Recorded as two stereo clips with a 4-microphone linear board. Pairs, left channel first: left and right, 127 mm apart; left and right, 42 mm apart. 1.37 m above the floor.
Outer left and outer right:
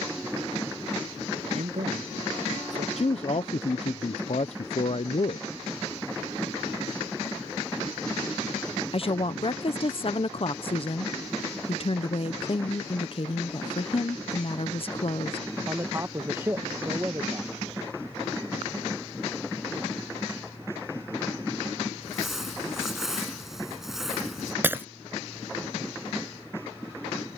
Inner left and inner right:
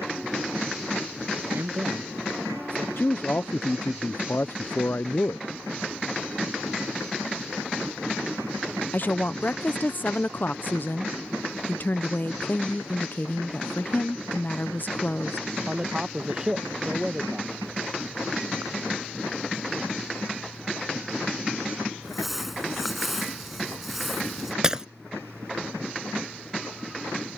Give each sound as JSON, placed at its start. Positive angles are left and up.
{"t": 1.5, "sound": "a man speaking", "side_deg": -75}
{"t": 3.0, "sound": "a man speaking", "side_deg": 60}
{"t": 8.9, "sound": "a woman speaking", "side_deg": 50}
{"t": 15.7, "sound": "a man speaking", "side_deg": -25}
{"t": 22.0, "sound": "crumpling", "side_deg": -5}
{"t": 24.6, "sound": "breaking glass", "side_deg": -15}